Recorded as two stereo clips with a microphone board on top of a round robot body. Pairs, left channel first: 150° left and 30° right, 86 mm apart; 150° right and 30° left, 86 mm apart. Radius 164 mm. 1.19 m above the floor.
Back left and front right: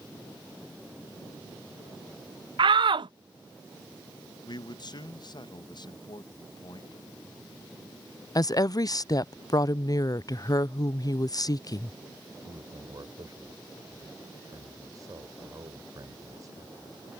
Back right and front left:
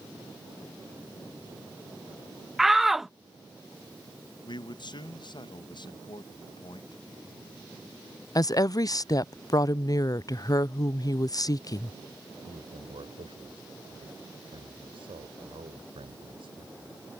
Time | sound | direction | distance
2.6 | a shout | 55° right | ?
4.5 | a man speaking | straight behind | ?
8.3 | a woman speaking | straight behind | ?
12.4 | a man speaking | 20° left | ?